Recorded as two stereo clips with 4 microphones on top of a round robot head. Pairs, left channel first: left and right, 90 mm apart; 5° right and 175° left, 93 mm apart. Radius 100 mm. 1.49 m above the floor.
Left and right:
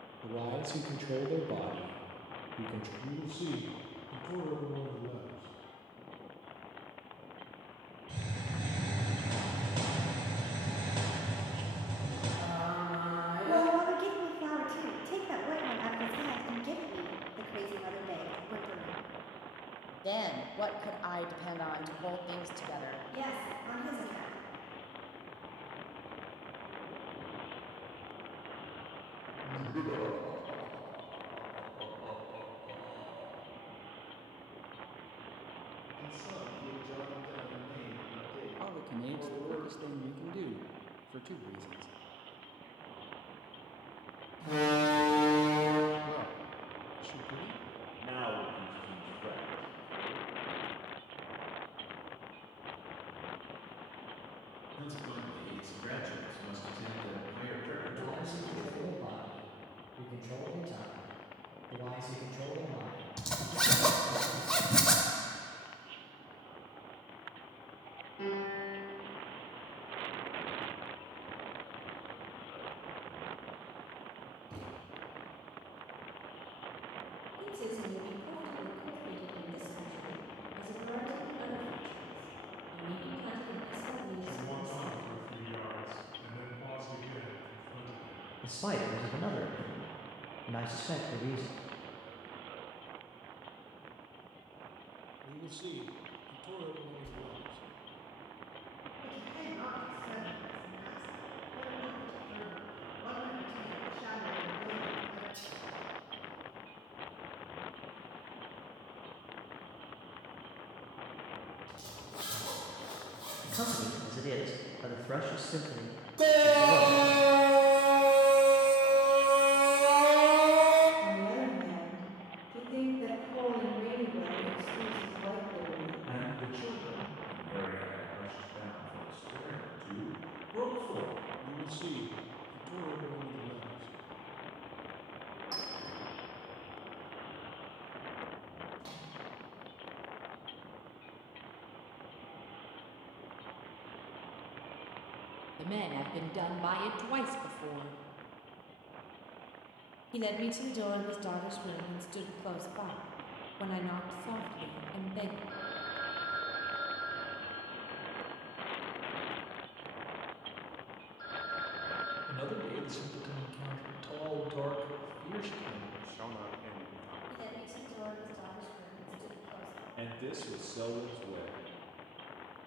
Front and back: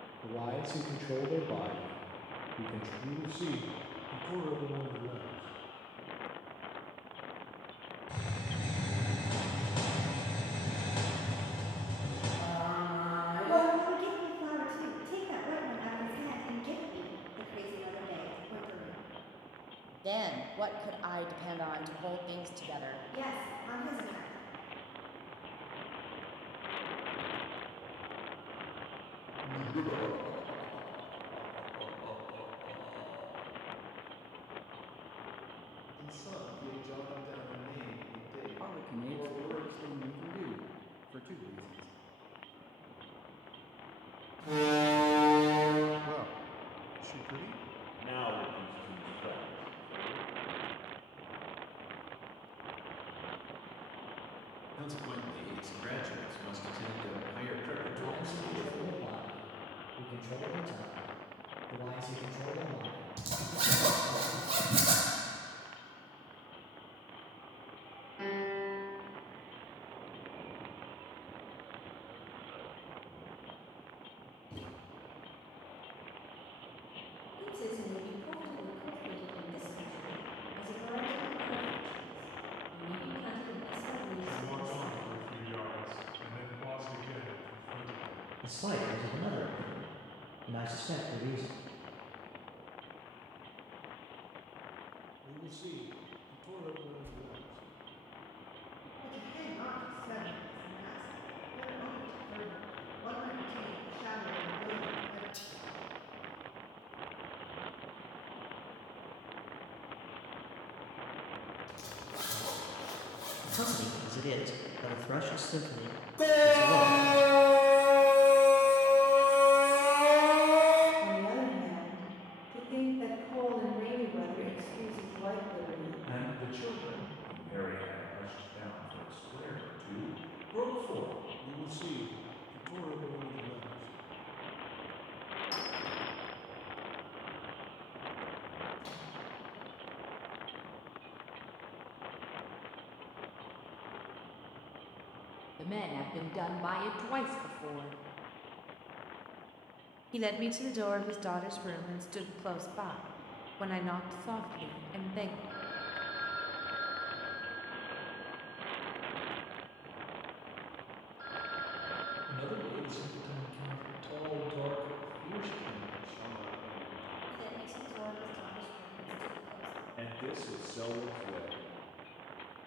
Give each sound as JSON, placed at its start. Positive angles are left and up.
{"t": 0.2, "sound": "a man speaking", "azimuth_deg": -90, "distance_m": 0.6}
{"t": 3.0, "sound": "a man speaking", "azimuth_deg": 105, "distance_m": 0.7}
{"t": 8.1, "sound": "a hiss", "azimuth_deg": -45, "distance_m": 2.0}
{"t": 12.4, "sound": "singing", "azimuth_deg": -45, "distance_m": 0.8}
{"t": 13.7, "sound": "a woman speaking", "azimuth_deg": -160, "distance_m": 0.8}
{"t": 20.0, "sound": "a woman speaking", "azimuth_deg": 130, "distance_m": 0.7}
{"t": 23.1, "sound": "a woman speaking", "azimuth_deg": -55, "distance_m": 1.7}
{"t": 29.4, "sound": "laughter", "azimuth_deg": -5, "distance_m": 1.5}
{"t": 36.0, "sound": "a man speaking", "azimuth_deg": 55, "distance_m": 1.9}
{"t": 38.6, "sound": "a man speaking", "azimuth_deg": -110, "distance_m": 0.6}
{"t": 44.4, "sound": "a door slam", "azimuth_deg": 130, "distance_m": 2.5}
{"t": 46.0, "sound": "a man speaking", "azimuth_deg": 115, "distance_m": 0.5}
{"t": 48.0, "sound": "a man speaking", "azimuth_deg": -35, "distance_m": 0.5}
{"t": 54.8, "sound": "a man speaking", "azimuth_deg": 85, "distance_m": 2.0}
{"t": 57.9, "sound": "a man speaking", "azimuth_deg": -35, "distance_m": 1.4}
{"t": 63.2, "sound": "a zipper", "azimuth_deg": 170, "distance_m": 0.6}
{"t": 68.2, "sound": "a piano", "azimuth_deg": 95, "distance_m": 1.9}
{"t": 74.5, "sound": "a thud", "azimuth_deg": -85, "distance_m": 1.6}
{"t": 77.4, "sound": "a woman speaking", "azimuth_deg": -50, "distance_m": 1.6}
{"t": 84.2, "sound": "a man speaking", "azimuth_deg": 100, "distance_m": 2.5}
{"t": 88.4, "sound": "a man speaking", "azimuth_deg": 165, "distance_m": 0.6}
{"t": 95.2, "sound": "a man speaking", "azimuth_deg": -130, "distance_m": 0.8}
{"t": 97.0, "sound": "a whoosh", "azimuth_deg": 110, "distance_m": 0.7}
{"t": 99.0, "sound": "a woman speaking", "azimuth_deg": -25, "distance_m": 1.4}
{"t": 105.3, "sound": "whispering", "azimuth_deg": 15, "distance_m": 1.3}
{"t": 111.7, "sound": "a zipper", "azimuth_deg": 45, "distance_m": 1.8}
{"t": 113.4, "sound": "a man speaking", "azimuth_deg": 5, "distance_m": 0.7}
{"t": 116.2, "sound": "a shout", "azimuth_deg": -75, "distance_m": 0.8}
{"t": 121.0, "sound": "a woman speaking", "azimuth_deg": 70, "distance_m": 1.9}
{"t": 126.0, "sound": "a man speaking", "azimuth_deg": 15, "distance_m": 2.5}
{"t": 131.4, "sound": "a man speaking", "azimuth_deg": -60, "distance_m": 0.7}
{"t": 135.5, "sound": "a clink", "azimuth_deg": -30, "distance_m": 0.6}
{"t": 138.8, "sound": "a microwave", "azimuth_deg": -35, "distance_m": 1.3}
{"t": 145.6, "sound": "a woman speaking", "azimuth_deg": -90, "distance_m": 0.5}
{"t": 150.1, "sound": "a woman speaking", "azimuth_deg": 95, "distance_m": 0.7}
{"t": 155.5, "sound": "a phone ringing", "azimuth_deg": 125, "distance_m": 1.1}
{"t": 162.3, "sound": "a man speaking", "azimuth_deg": 175, "distance_m": 1.4}
{"t": 166.0, "sound": "a man speaking", "azimuth_deg": -155, "distance_m": 0.5}
{"t": 167.3, "sound": "a woman speaking", "azimuth_deg": 125, "distance_m": 2.5}
{"t": 170.0, "sound": "a man speaking", "azimuth_deg": -80, "distance_m": 0.7}